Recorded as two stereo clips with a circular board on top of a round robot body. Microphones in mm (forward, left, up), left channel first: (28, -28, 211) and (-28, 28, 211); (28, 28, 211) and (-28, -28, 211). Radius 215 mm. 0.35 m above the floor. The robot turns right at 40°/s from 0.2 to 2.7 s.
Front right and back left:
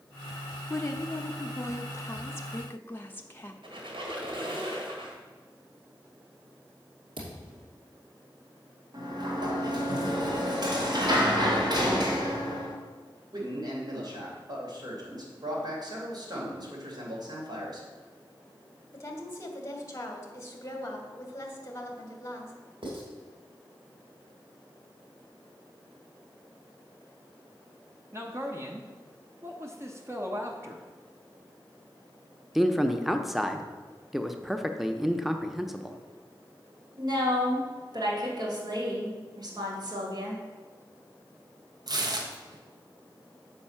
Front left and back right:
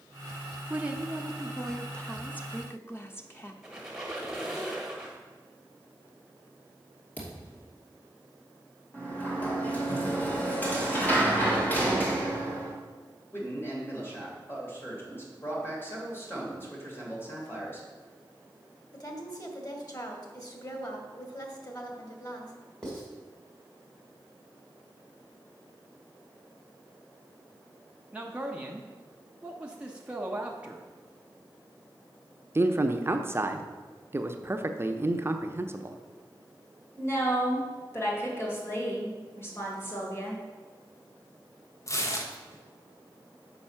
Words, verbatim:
Would anyone in the royal palace break a glass cat? Whitten and Millichat, our surgeons, brought back several stones which resembled sapphires. The tendency of the deaf child is to grow up with less development of lungs. Now, Guardian, what was this fellow after? Seen from the outside, it was perfectly incomprehensible. No, but I could go slaving, responded Sylvia.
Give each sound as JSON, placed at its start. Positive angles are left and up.
{"t": 0.7, "sound": "a woman speaking", "azimuth_deg": -80, "distance_m": 1.0}
{"t": 3.6, "sound": "a squeak", "azimuth_deg": 140, "distance_m": 1.8}
{"t": 7.2, "sound": "a thud", "azimuth_deg": 115, "distance_m": 2.5}
{"t": 8.9, "sound": "a sliding door", "azimuth_deg": 115, "distance_m": 2.0}
{"t": 13.3, "sound": "a man speaking", "azimuth_deg": 105, "distance_m": 3.0}
{"t": 18.9, "sound": "a woman speaking", "azimuth_deg": 10, "distance_m": 1.9}
{"t": 22.8, "sound": "writing", "azimuth_deg": 125, "distance_m": 2.5}
{"t": 28.1, "sound": "a man speaking", "azimuth_deg": 160, "distance_m": 1.1}
{"t": 32.5, "sound": "a man speaking", "azimuth_deg": -140, "distance_m": 0.9}
{"t": 37.0, "sound": "a woman speaking", "azimuth_deg": 105, "distance_m": 2.5}
{"t": 41.9, "sound": "tearing paper", "azimuth_deg": 95, "distance_m": 1.1}